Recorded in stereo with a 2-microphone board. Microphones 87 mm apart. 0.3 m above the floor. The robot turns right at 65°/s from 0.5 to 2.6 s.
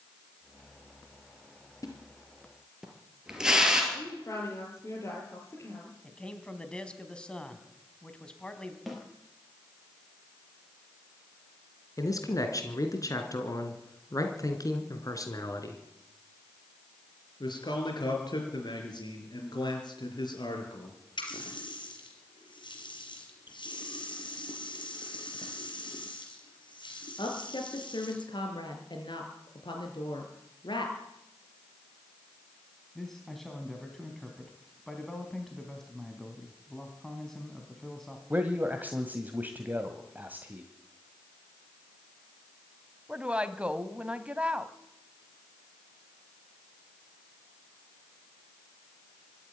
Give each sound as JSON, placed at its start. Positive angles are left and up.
{"t": 1.8, "sound": "a splash", "side_deg": 40, "distance_m": 5.0}
{"t": 3.9, "sound": "a woman speaking", "side_deg": 30, "distance_m": 9.5}
{"t": 6.0, "sound": "a man speaking", "side_deg": 10, "distance_m": 3.0}
{"t": 8.9, "sound": "a snare drum", "side_deg": 0, "distance_m": 7.5}
{"t": 12.0, "sound": "a man speaking", "side_deg": 40, "distance_m": 3.5}
{"t": 17.4, "sound": "a man speaking", "side_deg": 55, "distance_m": 5.5}
{"t": 21.2, "sound": "a running tap", "side_deg": 60, "distance_m": 5.0}
{"t": 27.2, "sound": "a woman speaking", "side_deg": 60, "distance_m": 5.5}
{"t": 33.0, "sound": "a man speaking", "side_deg": 5, "distance_m": 3.0}
{"t": 38.3, "sound": "a man speaking", "side_deg": -20, "distance_m": 1.6}
{"t": 43.1, "sound": "a woman speaking", "side_deg": -15, "distance_m": 1.6}